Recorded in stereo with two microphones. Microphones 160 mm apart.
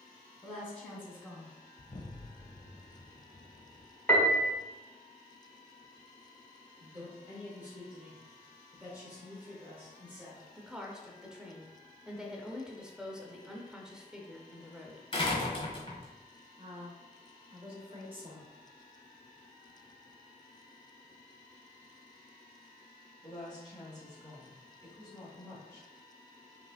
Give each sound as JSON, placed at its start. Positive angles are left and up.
{"t": 0.4, "sound": "a woman speaking", "side_deg": 10, "distance_m": 1.8}
{"t": 1.8, "sound": "an explosion", "side_deg": 40, "distance_m": 0.6}
{"t": 4.1, "sound": "a piano", "side_deg": 10, "distance_m": 1.0}
{"t": 6.8, "sound": "a man speaking", "side_deg": -10, "distance_m": 1.9}
{"t": 10.6, "sound": "a woman speaking", "side_deg": -5, "distance_m": 0.8}
{"t": 15.1, "sound": "a door slam", "side_deg": 35, "distance_m": 1.3}
{"t": 16.6, "sound": "a woman speaking", "side_deg": -35, "distance_m": 1.0}
{"t": 23.2, "sound": "a woman speaking", "side_deg": 25, "distance_m": 2.0}